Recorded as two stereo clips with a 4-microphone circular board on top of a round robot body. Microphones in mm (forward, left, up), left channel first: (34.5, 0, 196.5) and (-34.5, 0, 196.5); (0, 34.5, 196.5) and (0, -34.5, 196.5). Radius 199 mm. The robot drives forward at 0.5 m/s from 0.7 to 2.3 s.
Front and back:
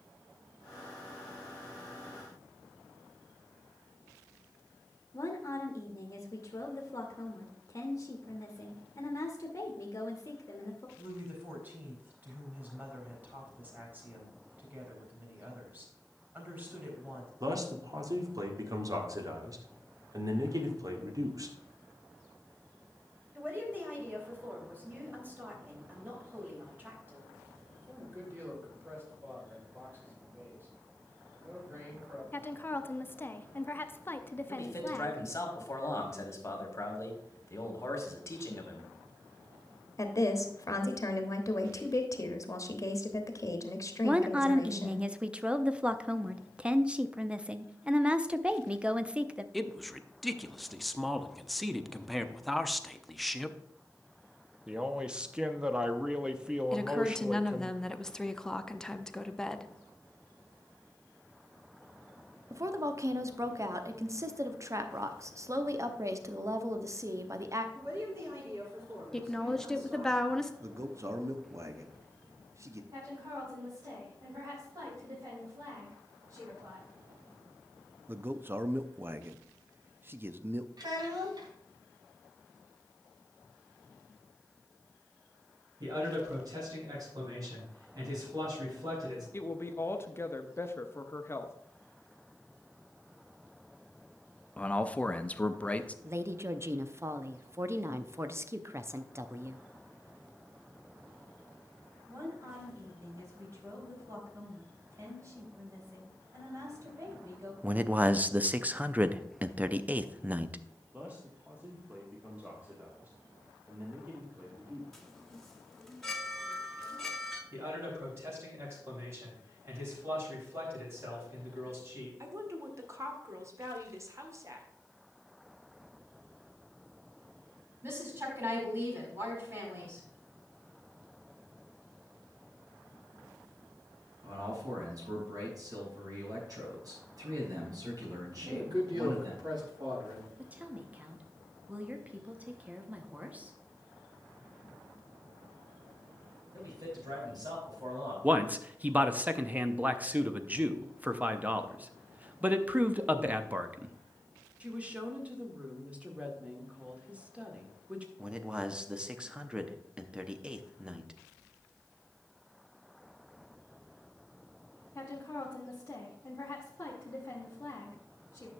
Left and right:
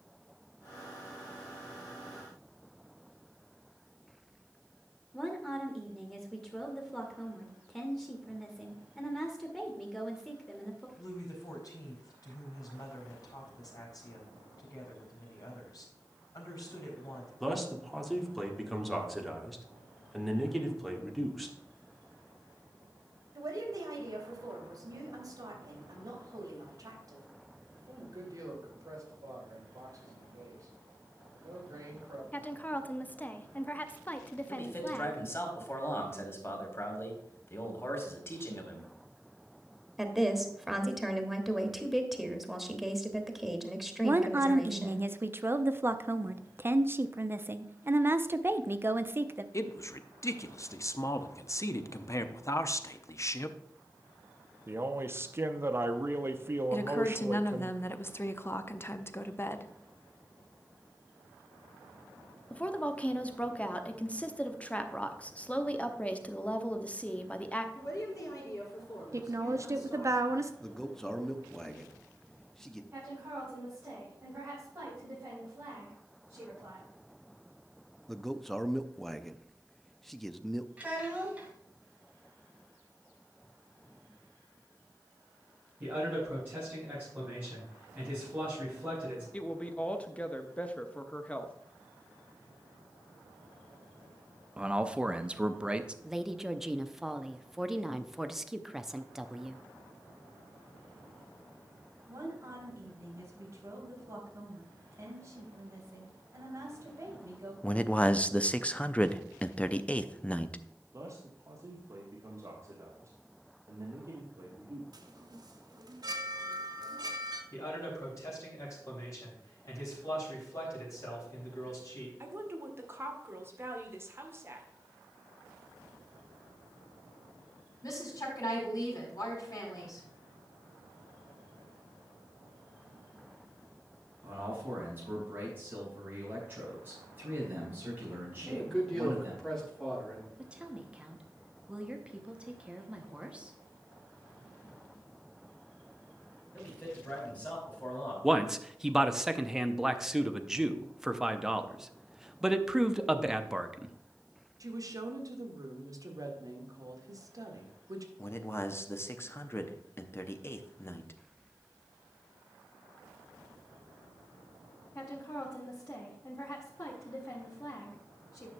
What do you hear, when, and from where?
5.1 s a woman speaking: 10° left, 1.5 m
11.0 s a woman speaking: 120° left, 4 m
17.4 s a man speaking: straight behind, 1.8 m
23.4 s a woman speaking: 120° right, 3.5 m
27.8 s a man speaking: 125° right, 3.5 m
32.3 s a woman speaking: 40° left, 1.1 m
34.5 s a man speaking: 40° left, 2.5 m
40.0 s a woman speaking: straight ahead, 1.5 m
44.0 s a woman speaking: 115° right, 0.8 m
49.5 s a man speaking: 90° left, 0.9 m
54.7 s a man speaking: 110° right, 0.8 m
56.7 s a woman speaking: 75° left, 0.9 m
62.5 s a woman speaking: 155° left, 1.1 m
67.8 s a woman speaking: 135° left, 4.5 m
69.1 s a woman speaking: 80° right, 1.2 m
70.6 s a man speaking: 170° left, 1.2 m
72.9 s a woman speaking: 145° right, 4.5 m
78.1 s a man speaking: 175° left, 0.8 m
80.8 s a child speaking: 160° right, 2.5 m
85.8 s a man speaking: 150° right, 5 m
89.3 s a woman speaking: 25° left, 1.0 m
94.6 s a man speaking: 40° right, 0.9 m
96.0 s a woman speaking: 170° right, 0.9 m
102.1 s a woman speaking: 140° right, 3.5 m
107.6 s a man speaking: 140° left, 0.7 m
110.9 s a man speaking: 115° right, 1.8 m
114.9 s a chime: 85° right, 1.3 m
117.5 s a man speaking: 130° left, 4 m
122.2 s a woman speaking: 140° right, 2.0 m
127.8 s a woman speaking: 125° left, 5 m
134.2 s a man speaking: 150° right, 5.5 m
138.3 s a man speaking: 175° left, 4.5 m
140.4 s a woman speaking: 145° right, 1.3 m
146.5 s a man speaking: 155° left, 4.5 m
148.2 s a man speaking: 165° right, 0.9 m
154.6 s a woman speaking: 110° right, 1.9 m
158.2 s a man speaking: 110° left, 1.1 m
164.9 s a woman speaking: 50° left, 1.6 m